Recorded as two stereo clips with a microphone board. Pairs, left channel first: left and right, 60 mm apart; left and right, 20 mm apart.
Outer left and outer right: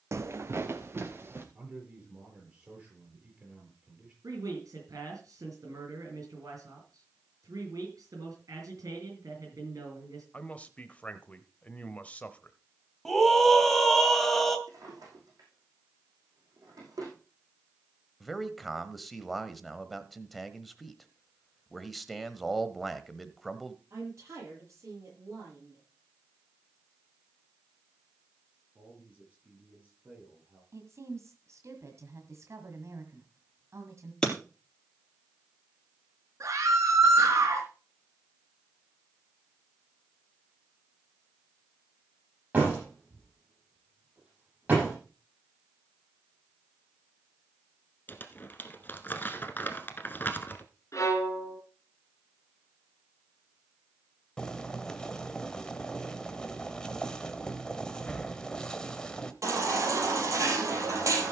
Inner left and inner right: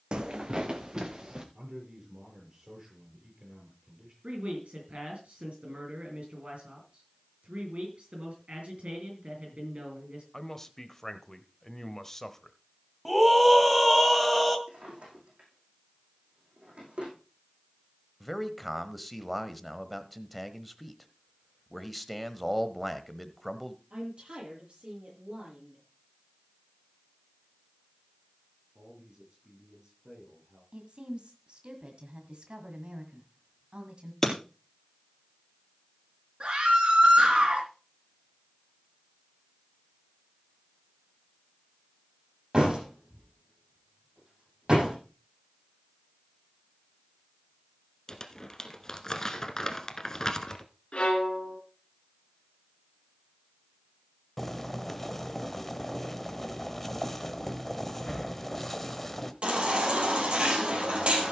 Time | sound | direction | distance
0.1 | footsteps | 50° right (ahead or behind) | 0.7 m
1.5 | a man speaking | 30° right (ahead or behind) | 7.5 m
4.2 | a man speaking | 70° right (ahead or behind) | 6 m
10.3 | a man speaking | 20° left (ahead or behind) | 0.9 m
13.1 | a scream | centre (ahead or behind) | 2.0 m
14.7 | a drawer | 70° right (ahead or behind) | 5.5 m
18.2 | a man speaking | centre (ahead or behind) | 1.1 m
23.9 | a woman speaking | 50° right (ahead or behind) | 8.5 m
28.8 | a man speaking | 25° right (ahead or behind) | 8 m
30.7 | a woman speaking | 50° right (ahead or behind) | 1.7 m
34.2 | breaking glass | 10° left (ahead or behind) | 3.5 m
36.4 | a scream | 60° right (ahead or behind) | 3 m
42.5 | a door slam | 30° right (ahead or behind) | 9.5 m
48.1 | crumpling | 30° left (ahead or behind) | 1.1 m
50.9 | a violin | 55° left (ahead or behind) | 2.5 m
54.4 | boiling | 10° left (ahead or behind) | 0.9 m
59.4 | a baby crying | 55° right (ahead or behind) | 3.5 m